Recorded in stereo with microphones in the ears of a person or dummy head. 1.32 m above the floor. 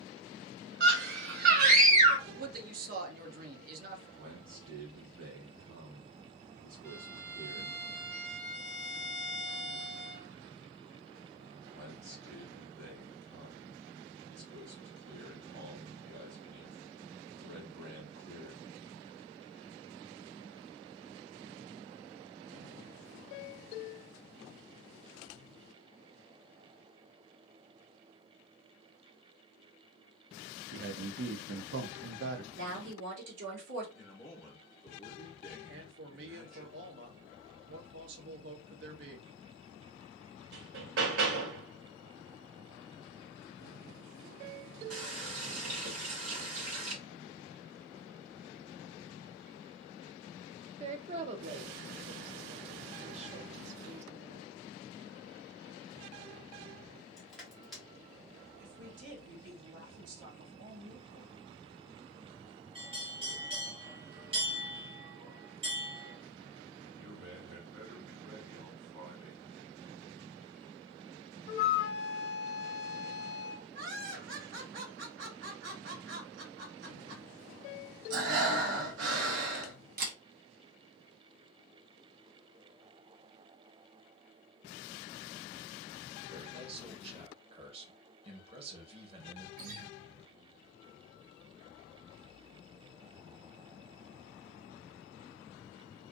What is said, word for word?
What that you saw in your dream is not... Whence did they come? His voice was clear. Whence did they come? His voice was clear and calm in the eyes beneath. Red brand clear. He had indeed been pumped and battered. Now he wanted to join forces. In a moment, the living day. And for me and for Alma, what possible hope could there be? Very probably. If we did, we'd be the laughing stock of all new. Your man had better be ready on Friday. Nice old chap, Carson. Impressive even in the...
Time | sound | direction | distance
0.8 | a scream | 65° right (ahead or behind) | 0.6 m
2.3 | a man speaking | 45° right (ahead or behind) | 0.7 m
4.2 | a man speaking | 55° right (ahead or behind) | 0.7 m
6.8 | a violin | 65° right (ahead or behind) | 1.5 m
11.7 | a man speaking | 55° right (ahead or behind) | 1.6 m
30.7 | a man speaking | 65° right (ahead or behind) | 0.5 m
32.5 | a woman speaking | 60° right (ahead or behind) | 1.4 m
34.0 | a man speaking | centre (ahead or behind) | 0.9 m
35.7 | a man speaking | 70° right (ahead or behind) | 0.8 m
40.5 | hammering | 75° right (ahead or behind) | 0.9 m
44.9 | a running tap | 60° right (ahead or behind) | 1.7 m
50.8 | a woman speaking | 40° right (ahead or behind) | 0.6 m
57.2 | crushing | centre (ahead or behind) | 1.1 m
58.6 | a woman speaking | 60° right (ahead or behind) | 1.8 m
62.8 | a bell | 30° right (ahead or behind) | 1.3 m
67.0 | a man speaking | 65° right (ahead or behind) | 1.6 m
71.5 | a flute | 60° left (ahead or behind) | 0.7 m
73.7 | laughter | 65° right (ahead or behind) | 1.1 m
78.1 | breathing | 85° right | 0.9 m
80.0 | a camera shutter | 45° right (ahead or behind) | 0.8 m
86.3 | a man speaking | 30° right (ahead or behind) | 0.9 m
89.6 | a guitar | 55° right (ahead or behind) | 0.7 m